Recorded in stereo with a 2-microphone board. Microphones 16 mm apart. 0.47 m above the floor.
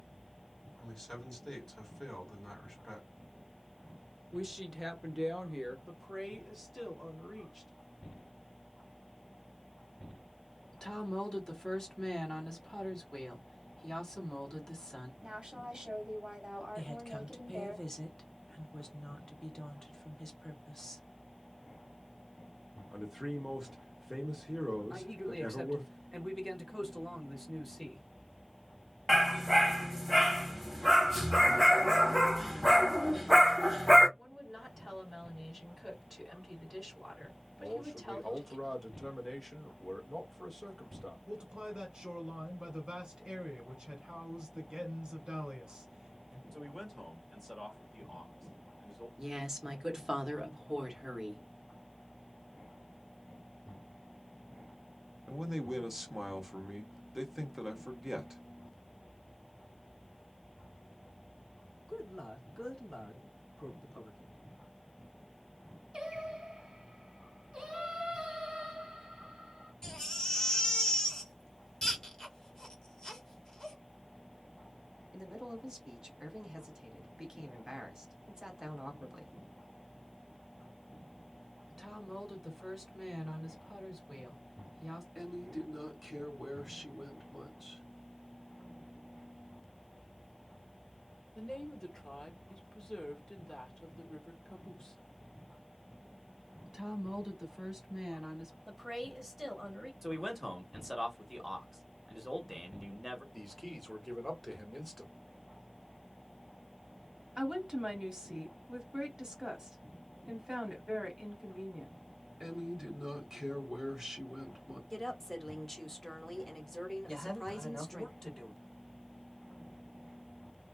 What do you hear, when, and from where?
0.8 s a man speaking: 40° left (ahead or behind), 1.9 m
4.3 s a woman speaking: 15° right (ahead or behind), 0.7 m
5.9 s a woman speaking: 10° left (ahead or behind), 1.5 m
10.7 s a woman speaking: 35° left (ahead or behind), 1.3 m
15.2 s a woman speaking: 50° right (ahead or behind), 1.1 m
16.8 s a woman speaking: 35° left (ahead or behind), 0.9 m
22.9 s a man speaking: 5° right (ahead or behind), 0.8 m
24.9 s a man speaking: 10° left (ahead or behind), 1.1 m
29.1 s a dog barking: 5° left (ahead or behind), 1.1 m
34.2 s a woman speaking: 5° left (ahead or behind), 1.9 m
37.6 s a man speaking: 15° left (ahead or behind), 1.0 m
41.3 s a man speaking: 55° right (ahead or behind), 1.3 m
46.5 s a man speaking: 25° left (ahead or behind), 1.4 m
49.2 s a woman speaking: 25° right (ahead or behind), 1.0 m
55.3 s a man speaking: 10° right (ahead or behind), 0.8 m
61.9 s a man speaking: 55° left (ahead or behind), 1.7 m
65.9 s singing: 65° right (ahead or behind), 1.2 m
69.8 s a baby crying: 45° left (ahead or behind), 1.2 m
75.1 s a man speaking: 35° right (ahead or behind), 1.2 m
81.7 s a woman speaking: centre (ahead or behind), 1.9 m
85.2 s a woman speaking: centre (ahead or behind), 1.2 m
91.3 s a woman speaking: 50° left (ahead or behind), 1.1 m
96.7 s a woman speaking: 30° right (ahead or behind), 1.0 m
98.7 s a woman speaking: 10° right (ahead or behind), 1.2 m
100.0 s a man speaking: 5° right (ahead or behind), 1.1 m
103.3 s a man speaking: 15° left (ahead or behind), 1.4 m
107.4 s a woman speaking: 35° right (ahead or behind), 1.2 m
112.4 s a woman speaking: 20° right (ahead or behind), 1.4 m
114.9 s a woman speaking: 20° left (ahead or behind), 1.0 m
117.1 s a man speaking: 35° left (ahead or behind), 1.4 m